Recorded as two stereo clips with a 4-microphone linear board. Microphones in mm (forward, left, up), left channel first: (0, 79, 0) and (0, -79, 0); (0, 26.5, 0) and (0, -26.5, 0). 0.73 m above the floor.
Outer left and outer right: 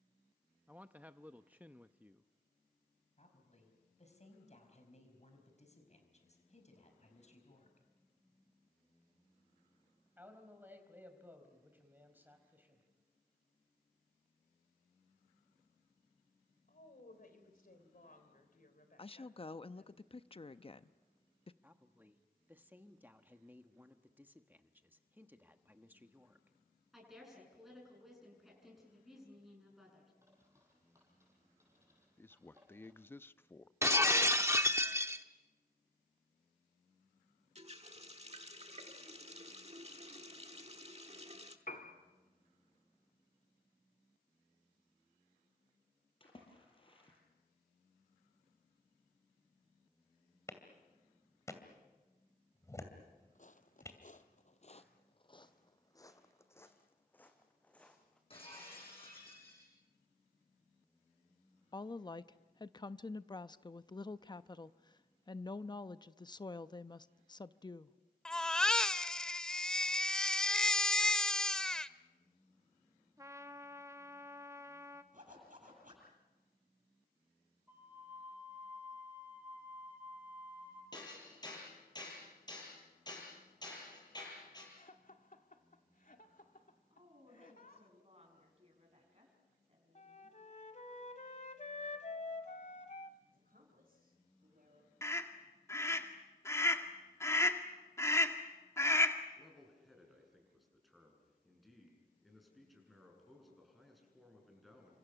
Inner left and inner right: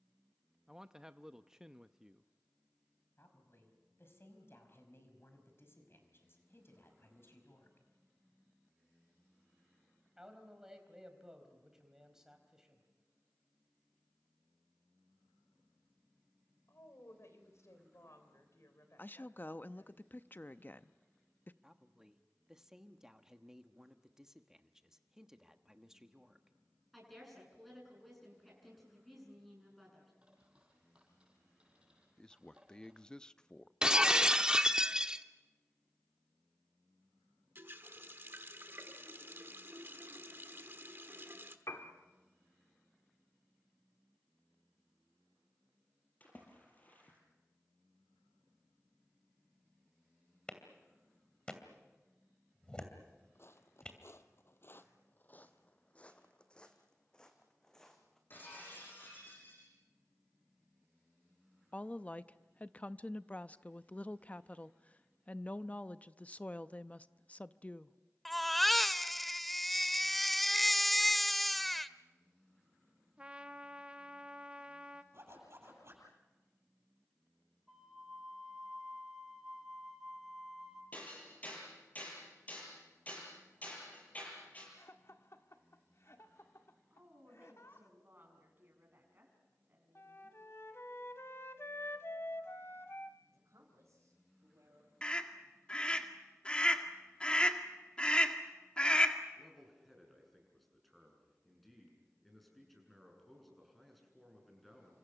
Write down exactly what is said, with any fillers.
I want to have a little chin with you. Probably. The same doubt had made one of the disadvantages hinted at by Mister York. Out on the lake lay a boat in which a man sat fishing. Oh, that you would stay longer, dear Rebecca. I shall go and look at the picture again. If Probably. The same doubt had made one of the disadvantages hinted at by Mister York. I dare say political wisdom crept into the reasoning of others. Is what they exist for. All alike had come to Nebraska with little capital and no knowledge of the soil they must subdue. Oh, that you would stay longer, dear Rebecca. Accomplice. Level-headed, I think, was the term. Indeed, in the speech of Mariposa, the highest form of endowment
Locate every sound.
0.7 s a man speaking: 10° right (ahead or behind), 0.6 m
3.2 s a woman speaking: 45° left (ahead or behind), 5 m
10.2 s a man speaking: 10° right (ahead or behind), 4 m
16.7 s a woman speaking: 65° left (ahead or behind), 3.5 m
19.0 s a woman speaking: 35° left (ahead or behind), 0.6 m
21.6 s a woman speaking: 10° right (ahead or behind), 1.2 m
26.9 s a woman speaking: centre (ahead or behind), 8 m
30.2 s a bird: 15° right (ahead or behind), 7.5 m
32.2 s a man speaking: 15° left (ahead or behind), 0.5 m
33.8 s breaking glass: 15° right (ahead or behind), 0.9 m
37.5 s a running tap: 45° right (ahead or behind), 1.4 m
41.7 s a piano: 65° left (ahead or behind), 2.0 m
46.2 s a splash: 35° left (ahead or behind), 5 m
50.5 s a clap: 20° left (ahead or behind), 2.5 m
53.4 s footsteps: 55° left (ahead or behind), 1.3 m; by 58.2 s 5° left (ahead or behind), 3.5 m
58.3 s breaking glass: 35° left (ahead or behind), 9 m
61.7 s a woman speaking: 25° left (ahead or behind), 0.5 m
68.2 s a baby crying: 5° left (ahead or behind), 0.6 m
73.2 s a trumpet: 20° right (ahead or behind), 1.3 m
75.1 s a zipper: 55° right (ahead or behind), 9 m
77.7 s a flute: 10° right (ahead or behind), 4 m
80.9 s hammering: 25° left (ahead or behind), 6.5 m
84.8 s laughter: 60° left (ahead or behind), 2.0 m
86.9 s a woman speaking: 40° right (ahead or behind), 6.5 m
90.0 s a flute: 50° left (ahead or behind), 1.5 m
93.3 s a woman speaking: 60° right (ahead or behind), 5 m
95.0 s a scream: 20° left (ahead or behind), 2 m
99.4 s a man speaking: centre (ahead or behind), 7 m